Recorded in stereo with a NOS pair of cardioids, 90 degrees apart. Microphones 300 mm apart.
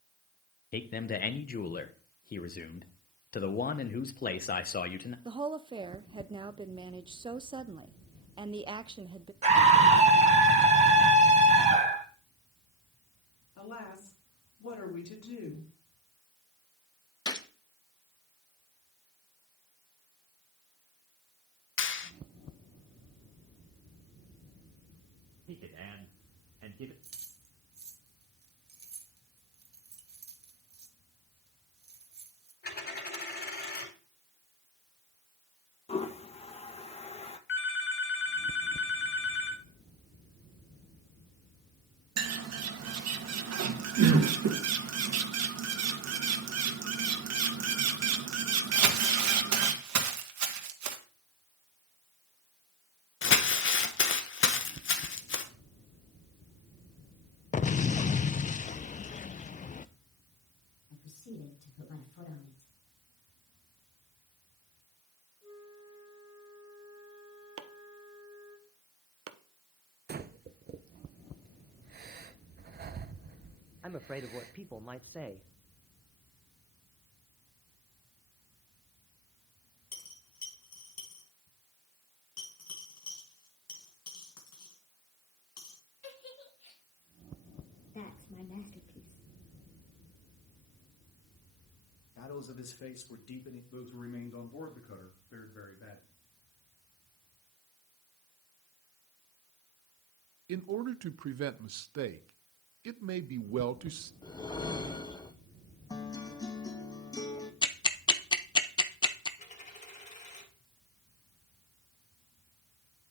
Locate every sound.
0.7 s a man speaking: 30° left, 1.1 m
5.2 s a woman speaking: 15° right, 0.6 m
9.4 s a scream: 20° right, 1.7 m
13.6 s a woman speaking: 60° left, 3.5 m
17.2 s a gunshot: 15° left, 0.8 m
21.8 s a clap: 40° left, 0.9 m
25.5 s a man speaking: 55° right, 1.1 m
27.0 s keys jangling: 35° right, 1.7 m
32.6 s a dropped coin: 30° left, 3.5 m
35.9 s a toilet flushing: 20° left, 1.0 m
37.5 s a phone ringing: 40° left, 2 m
42.2 s a bird: 60° right, 1.7 m
48.7 s crumpling: 70° right, 1.8 m
53.2 s crumpling: 45° left, 1.5 m
57.5 s an explosion: 25° left, 0.5 m
60.9 s a woman speaking: 60° left, 4 m
65.4 s a flute: 20° left, 3 m
67.6 s chopping: 50° right, 0.9 m
70.1 s breathing: 30° right, 0.8 m
73.8 s a man speaking: 5° right, 0.7 m
79.9 s a dropped coin: 60° left, 3.5 m
86.0 s a giggle: 35° left, 3 m
87.9 s a woman speaking: 25° left, 2.5 m
92.2 s a man speaking: 65° left, 2 m
93.7 s a man speaking: 45° left, 2 m
100.5 s a man speaking: 55° right, 0.6 m
104.2 s a whoosh: 15° left, 1.1 m
105.9 s a guitar: 15° left, 1.3 m
107.6 s ticking: 15° left, 0.9 m
109.4 s a dropped coin: 25° left, 3 m